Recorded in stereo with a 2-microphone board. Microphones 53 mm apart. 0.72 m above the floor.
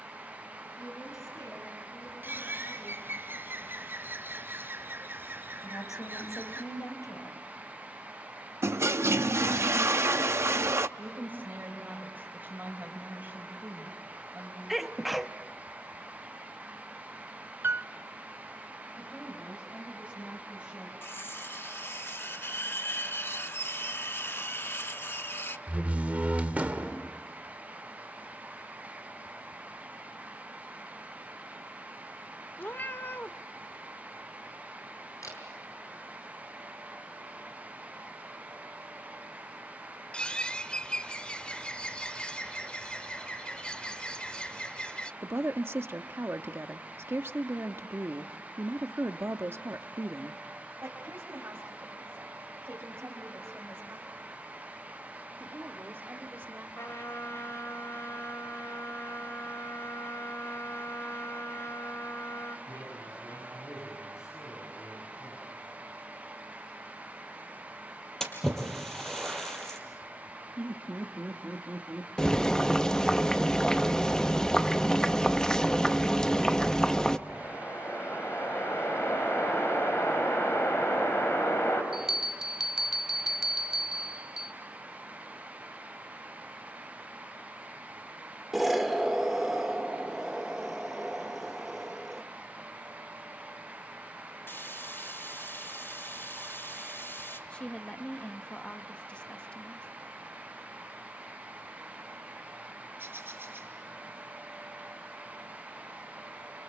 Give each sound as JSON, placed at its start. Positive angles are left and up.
{"t": 0.8, "sound": "a woman speaking", "side_deg": 85, "distance_m": 7.0}
{"t": 2.2, "sound": "a bird", "side_deg": -40, "distance_m": 2.5}
{"t": 5.6, "sound": "a woman speaking", "side_deg": 80, "distance_m": 3.5}
{"t": 8.6, "sound": "a toilet flushing", "side_deg": -55, "distance_m": 0.5}
{"t": 11.0, "sound": "a woman speaking", "side_deg": -35, "distance_m": 4.0}
{"t": 14.7, "sound": "a sneeze", "side_deg": 0, "distance_m": 0.9}
{"t": 17.6, "sound": "a piano", "side_deg": -45, "distance_m": 0.5}
{"t": 19.0, "sound": "a woman speaking", "side_deg": -15, "distance_m": 5.0}
{"t": 21.0, "sound": "cutlery clinking", "side_deg": 45, "distance_m": 0.6}
{"t": 25.7, "sound": "a door slam", "side_deg": -30, "distance_m": 1.3}
{"t": 32.6, "sound": "a cat meowing", "side_deg": 40, "distance_m": 0.8}
{"t": 35.2, "sound": "a camera shutter", "side_deg": 85, "distance_m": 7.0}
{"t": 40.1, "sound": "a bird", "side_deg": 20, "distance_m": 0.5}
{"t": 45.2, "sound": "a woman speaking", "side_deg": -45, "distance_m": 1.0}
{"t": 50.8, "sound": "a woman speaking", "side_deg": -50, "distance_m": 4.5}
{"t": 55.4, "sound": "a woman speaking", "side_deg": -40, "distance_m": 1.7}
{"t": 56.8, "sound": "a trumpet", "side_deg": 55, "distance_m": 2.5}
{"t": 62.7, "sound": "a man speaking", "side_deg": 80, "distance_m": 8.5}
{"t": 68.2, "sound": "a splash", "side_deg": 10, "distance_m": 4.0}
{"t": 70.6, "sound": "laughter", "side_deg": -40, "distance_m": 1.3}
{"t": 72.2, "sound": "boiling", "side_deg": 15, "distance_m": 0.7}
{"t": 77.3, "sound": "a whoosh", "side_deg": 50, "distance_m": 4.5}
{"t": 81.9, "sound": "a bell", "side_deg": -10, "distance_m": 1.7}
{"t": 88.5, "sound": "an explosion", "side_deg": -5, "distance_m": 1.9}
{"t": 94.5, "sound": "frying", "side_deg": 45, "distance_m": 2.0}
{"t": 97.5, "sound": "a woman speaking", "side_deg": 25, "distance_m": 0.7}
{"t": 103.0, "sound": "a bird", "side_deg": -45, "distance_m": 3.0}